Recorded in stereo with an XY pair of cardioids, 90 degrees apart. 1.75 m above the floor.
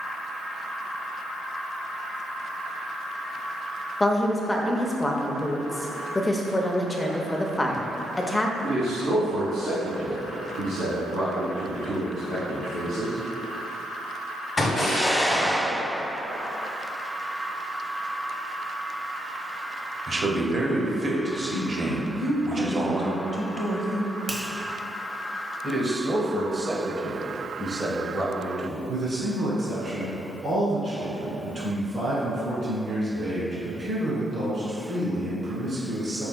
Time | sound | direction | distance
4.0 | a woman speaking | 20° left | 0.6 m
8.6 | a man speaking | 70° right | 1.4 m
14.6 | an explosion | 30° left | 1.1 m
20.1 | a man speaking | 40° right | 0.9 m
22.1 | a woman speaking | 10° right | 1.0 m
24.3 | a finger snap | 30° right | 1.2 m
25.6 | a man speaking | 30° right | 1.1 m
28.9 | a man speaking | 65° right | 1.8 m